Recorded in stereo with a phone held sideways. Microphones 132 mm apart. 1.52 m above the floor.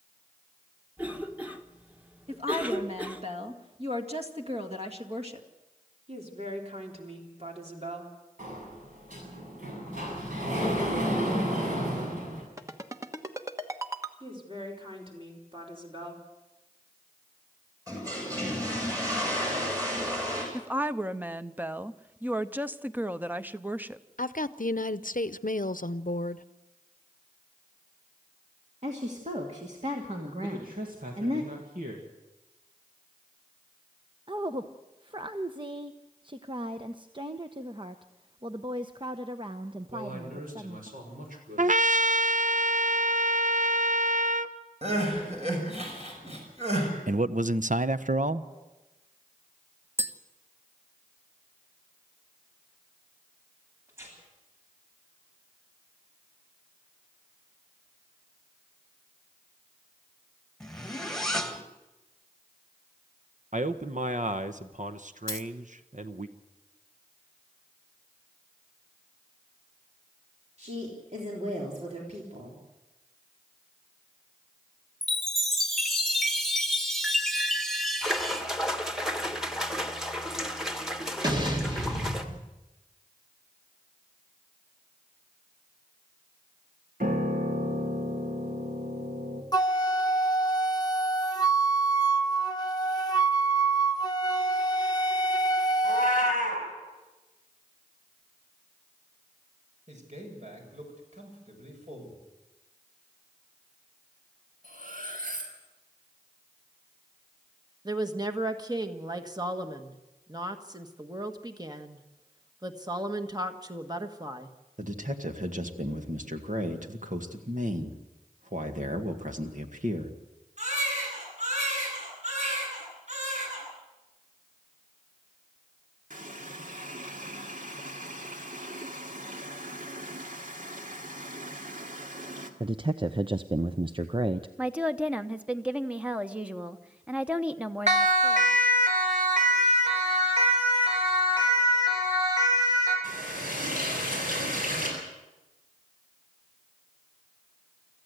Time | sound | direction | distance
1.0 | a cough | 10° right (ahead or behind) | 1.7 m
2.3 | a woman speaking | 45° right (ahead or behind) | 2 m
6.1 | a woman speaking | 50° right (ahead or behind) | 3.5 m
8.4 | a sliding door | 70° right (ahead or behind) | 8 m
12.6 | a ringtone | 20° right (ahead or behind) | 1.2 m
14.2 | a woman speaking | 40° right (ahead or behind) | 5 m
17.9 | a toilet flushing | 25° right (ahead or behind) | 8 m
20.5 | a woman speaking | 15° right (ahead or behind) | 0.7 m
24.2 | a woman speaking | 75° left (ahead or behind) | 0.7 m
28.8 | a woman speaking | 55° right (ahead or behind) | 2 m
30.4 | a man speaking | 85° right | 2.5 m
34.3 | a woman speaking | 35° right (ahead or behind) | 0.8 m
39.9 | a man speaking | 90° right | 5.5 m
41.6 | a trumpet | 65° right (ahead or behind) | 0.5 m
44.8 | crying | 50° right (ahead or behind) | 6 m
47.1 | a man speaking | 65° right (ahead or behind) | 0.7 m
50.0 | tapping | 15° right (ahead or behind) | 1.2 m
53.9 | tearing paper | 20° right (ahead or behind) | 9 m
60.6 | a zipper | 5° left (ahead or behind) | 1.8 m
63.5 | a man speaking | 60° right (ahead or behind) | 0.9 m
65.3 | a dropped coin | 25° left (ahead or behind) | 1.5 m
70.6 | a woman speaking | 55° right (ahead or behind) | 3.5 m
75.0 | a chime | centre (ahead or behind) | 1.2 m
78.0 | a splash | 5° right (ahead or behind) | 1.5 m
81.2 | an explosion | 35° right (ahead or behind) | 4 m
87.0 | a piano | 80° right | 2.5 m
89.5 | a flute | 30° left (ahead or behind) | 0.8 m
95.8 | a cat meowing | 80° right | 4.5 m
99.9 | a man speaking | 60° right (ahead or behind) | 6.5 m
104.6 | cutlery clinking | 80° right | 5 m
107.8 | a woman speaking | 30° right (ahead or behind) | 1.4 m
114.8 | a man speaking | 65° right (ahead or behind) | 2.0 m
120.6 | a baby crying | 55° right (ahead or behind) | 9 m
126.1 | a running tap | 65° right (ahead or behind) | 2 m
132.6 | a man speaking | 35° right (ahead or behind) | 0.6 m
134.6 | a woman speaking | 10° right (ahead or behind) | 0.9 m
137.9 | a siren | 55° right (ahead or behind) | 2.5 m
143.0 | a running tap | 85° right | 8.5 m